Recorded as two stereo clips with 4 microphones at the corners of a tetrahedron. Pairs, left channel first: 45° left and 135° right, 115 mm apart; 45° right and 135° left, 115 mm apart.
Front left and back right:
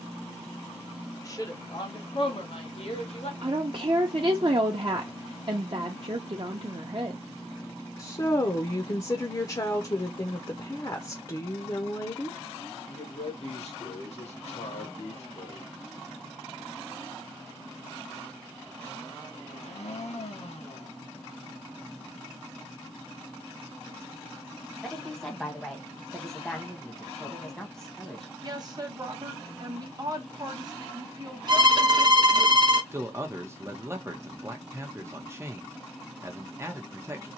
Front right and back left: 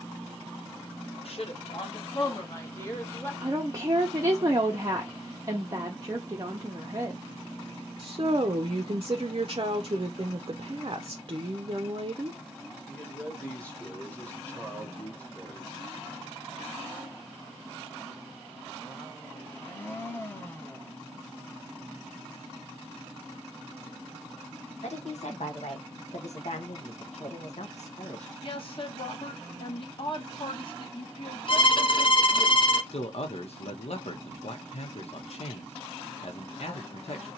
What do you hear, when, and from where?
1.2 s a woman speaking: 15° right, 1.3 m; by 3.3 s 30° left, 1.6 m
3.4 s a woman speaking: 175° right, 0.6 m
8.0 s a woman speaking: 95° left, 0.5 m
12.9 s a man speaking: 30° left, 1.7 m
19.5 s a blender: 25° left, 0.9 m
24.8 s a woman speaking: 40° right, 1.2 m
28.4 s a woman speaking: 85° right, 1.2 m
31.5 s a violin: 85° right, 0.5 m
32.9 s a man speaking: 70° right, 0.8 m